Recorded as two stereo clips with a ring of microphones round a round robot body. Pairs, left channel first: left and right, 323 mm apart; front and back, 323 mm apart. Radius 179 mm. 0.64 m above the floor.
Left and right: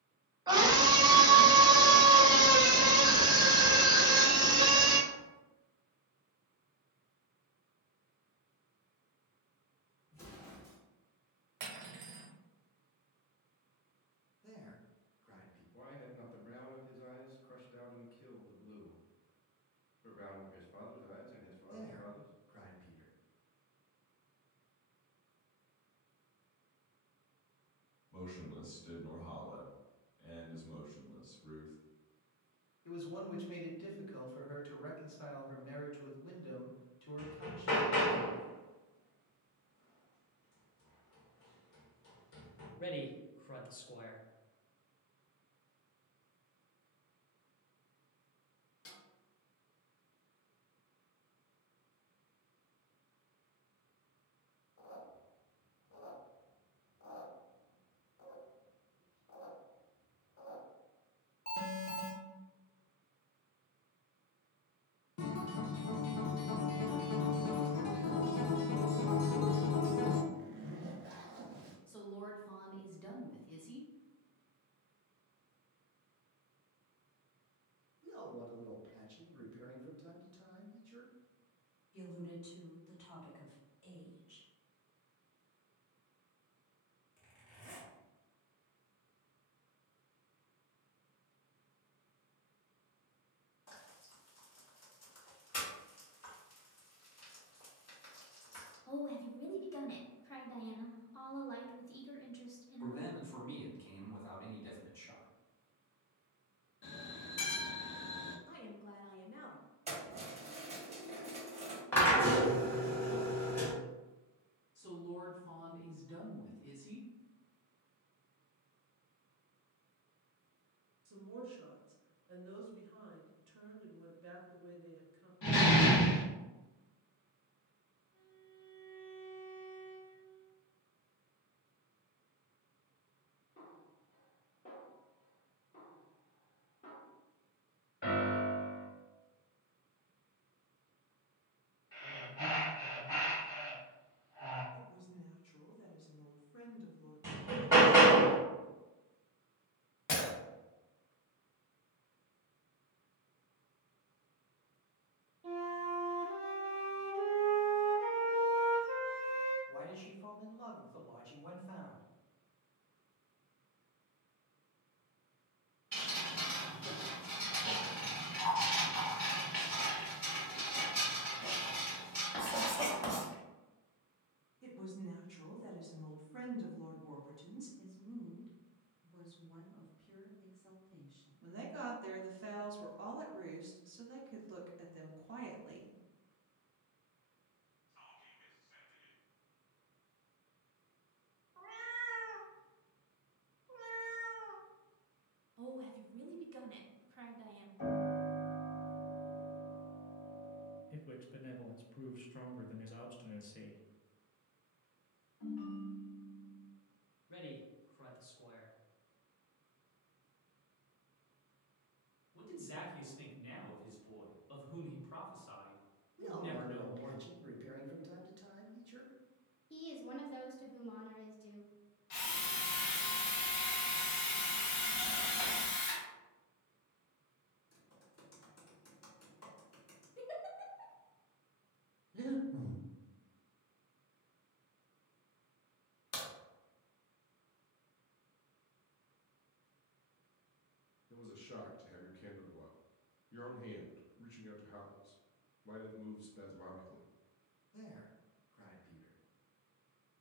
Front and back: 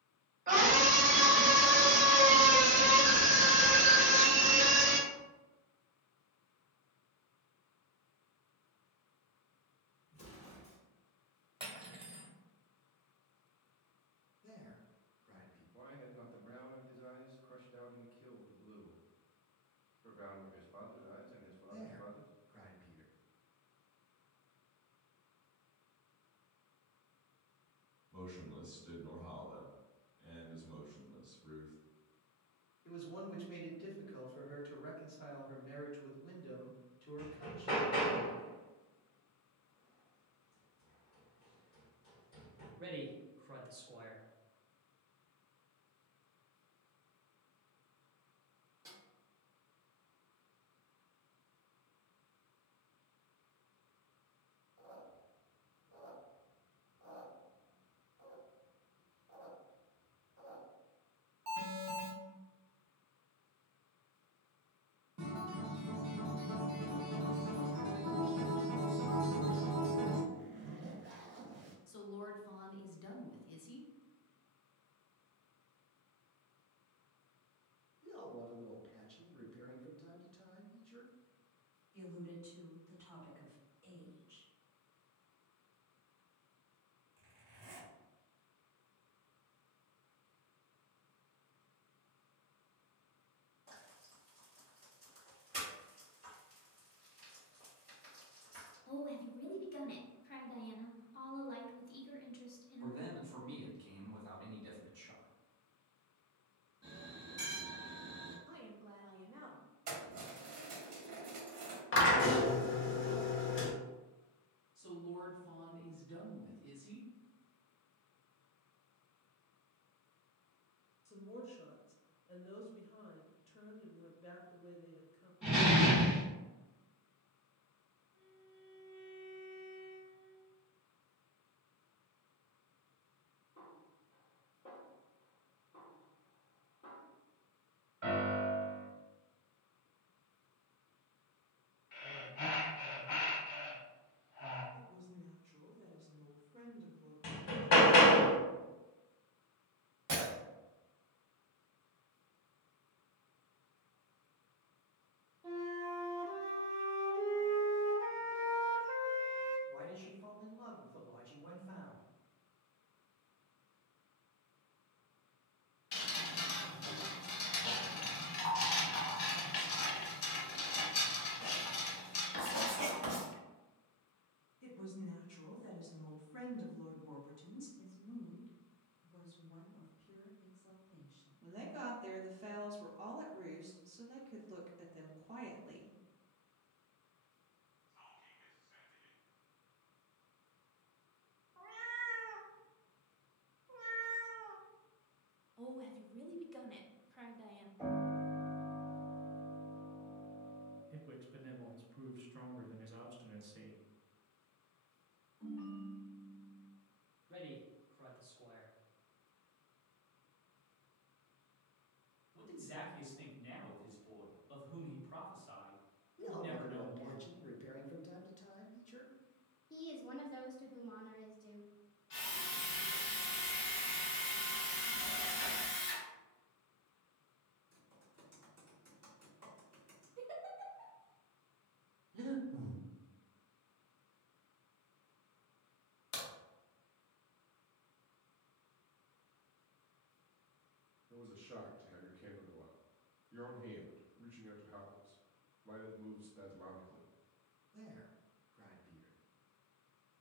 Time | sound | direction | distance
0.5 | a scream | 150° right | 0.6 m
10.1 | an explosion | 25° left | 1.0 m
11.6 | cutlery clinking | 105° right | 0.8 m
14.4 | a man speaking | 5° left | 0.8 m
15.7 | a man speaking | 60° left | 0.8 m
21.7 | a man speaking | 100° left | 1.7 m
28.1 | a man speaking | 95° left | 1.9 m
32.9 | a man speaking | 60° left | 1.0 m
37.2 | hammering | 80° left | 1.0 m
42.8 | a man speaking | 140° left | 0.6 m
48.9 | a snare drum | 105° left | 0.9 m
54.8 | a squeak | 130° left | 1.2 m
61.5 | an alarm | 150° left | 1.1 m
65.2 | a guitar | 135° left | 0.5 m
70.3 | a zipper | 135° right | 0.5 m
71.9 | a woman speaking | 5° left | 0.6 m
78.0 | a man speaking | 85° right | 1.2 m
81.9 | a woman speaking | 100° left | 1.6 m
87.2 | a zipper | 150° left | 1.2 m
93.7 | frying | 115° left | 1.7 m
98.9 | a woman speaking | 20° left | 0.7 m
102.8 | a man speaking | 170° left | 1.4 m
106.8 | a bell | 100° left | 0.6 m
108.5 | a woman speaking | 110° left | 0.7 m
109.9 | keys jangling | 160° right | 0.8 m
111.9 | a drill | 10° left | 0.7 m
114.8 | a woman speaking | 95° left | 1.1 m
121.0 | a woman speaking | 60° right | 0.7 m
125.4 | a door slam | 90° left | 1.2 m
128.1 | a violin | 140° left | 1.2 m
133.6 | a snare drum | 50° left | 1.3 m
138.0 | a piano | 145° left | 1.4 m
141.9 | breathing | 15° left | 0.7 m
144.7 | a woman speaking | 115° left | 1.2 m
147.2 | hammering | 10° right | 0.8 m
150.1 | breaking glass | 130° left | 0.9 m
155.4 | a flute | 120° right | 0.7 m
159.7 | a man speaking | 85° left | 1.5 m
165.9 | dripping | 5° left | 0.8 m
172.3 | writing | 170° left | 1.4 m
174.6 | a woman speaking | straight ahead | 1.1 m
177.8 | a woman speaking | 5° left | 0.8 m
181.4 | a woman speaking | 120° right | 0.7 m
187.9 | whispering | 75° left | 1.0 m
191.6 | a cat meowing | 140° right | 0.7 m
195.6 | a woman speaking | 90° right | 0.6 m
197.8 | a piano | 100° left | 1.7 m
200.9 | a man speaking | 145° left | 0.6 m
205.4 | a ringtone | 85° left | 1.0 m
207.3 | a man speaking | 100° left | 1.0 m
212.3 | a man speaking | 55° left | 1.1 m
216.2 | a man speaking | 55° right | 0.6 m
219.7 | a woman speaking | 55° left | 0.5 m
222.1 | a drill | 60° left | 0.5 m
227.7 | typing on a keyboard | 120° left | 1.7 m
230.2 | a giggle | 165° left | 1.2 m
232.1 | breathing | 150° right | 0.6 m
236.1 | a crack | 45° left | 0.7 m
241.1 | a man speaking | 100° left | 0.6 m
247.7 | a man speaking | 110° left | 1.0 m